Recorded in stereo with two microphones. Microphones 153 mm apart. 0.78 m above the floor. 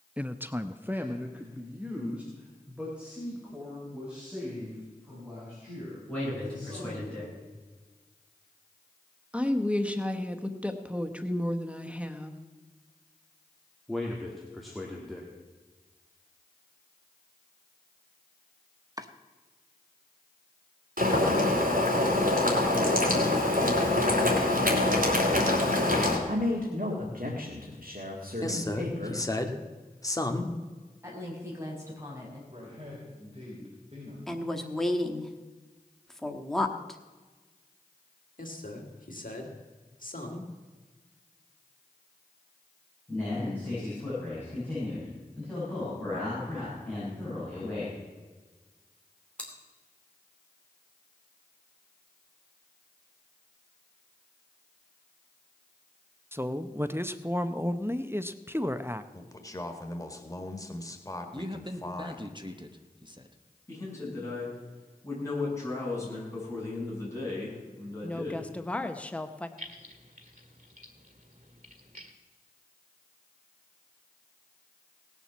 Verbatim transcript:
In a time of famine, it could be used, but seed corn was saved from last year. Wait a bit to persuade a dick. I wish I had looked up poetry more than I have. Wait a bit, persuaded Dick. I made no objection to the sheriff serving yes, sir, paper. He said. Some. At length he glanced upon it and went ahead, indeed. And was waiting. For what? Yes, sir, he said. Some. Ned and Stacy's foot race continued until both were out of breath and thoroughly awake. So what is form only is pure act. We'll put you off in the most lonesome spot we have been find. Badly treated, he said. He hinted that I would know what drowse meant before the end of the day, and I No did. Gust of ours shall fight.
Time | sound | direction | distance
0.2 | a man speaking | 5° right (ahead or behind) | 0.5 m
6.1 | a man speaking | 5° left (ahead or behind) | 8.5 m
9.3 | a woman speaking | 10° right (ahead or behind) | 1.1 m
13.9 | a man speaking | centre (ahead or behind) | 1.6 m
19.0 | chopping | 25° right (ahead or behind) | 0.8 m
21.0 | boiling | 70° right (ahead or behind) | 3 m
26.3 | a man speaking | 65° right (ahead or behind) | 2 m
28.4 | a man speaking | 20° left (ahead or behind) | 1.5 m
31.0 | a woman speaking | 20° right (ahead or behind) | 5 m
32.5 | a man speaking | 35° right (ahead or behind) | 4.5 m
34.3 | a woman speaking | 5° left (ahead or behind) | 1.1 m
38.4 | a man speaking | 65° left (ahead or behind) | 2.5 m
43.1 | a man speaking | 10° left (ahead or behind) | 7 m
49.4 | chewing | 5° left (ahead or behind) | 2.5 m
56.3 | a man speaking | 15° right (ahead or behind) | 0.6 m
59.1 | a man speaking | 20° left (ahead or behind) | 1.6 m
61.3 | a man speaking | 30° right (ahead or behind) | 1.0 m
63.7 | a man speaking | 20° left (ahead or behind) | 6.5 m
68.0 | a woman speaking | 10° left (ahead or behind) | 0.8 m
69.6 | keys jangling | 60° right (ahead or behind) | 1.7 m